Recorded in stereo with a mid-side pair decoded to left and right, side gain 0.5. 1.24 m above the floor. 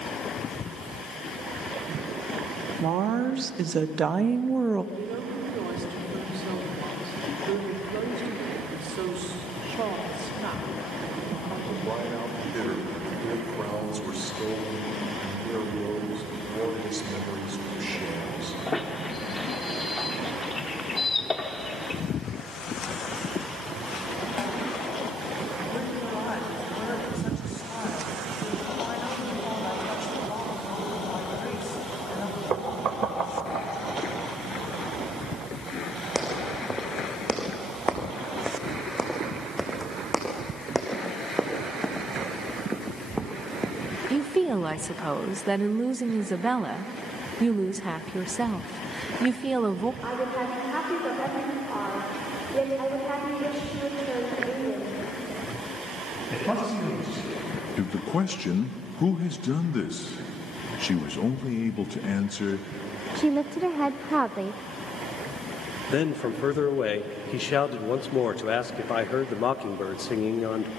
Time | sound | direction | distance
2.8 | a woman speaking | 70° right | 1.8 m
4.9 | a woman speaking | 65° right | 3.5 m
11.8 | a man speaking | 35° right | 4.5 m
18.7 | a squeak | 25° left | 2 m
24.4 | a snare drum | 35° left | 4 m
25.7 | a woman speaking | 40° left | 7.5 m
32.5 | knocking | 50° right | 3.5 m
36.1 | footsteps | 5° right | 4 m
40.9 | running footsteps | 5° right | 4 m
44.1 | a woman speaking | 20° right | 0.9 m
50.0 | a woman speaking | 10° right | 4.5 m
56.3 | a man speaking | 10° left | 7 m
57.8 | a man speaking | 40° left | 1.1 m
63.1 | a woman speaking | 15° right | 0.5 m
65.9 | a man speaking | 55° left | 1.2 m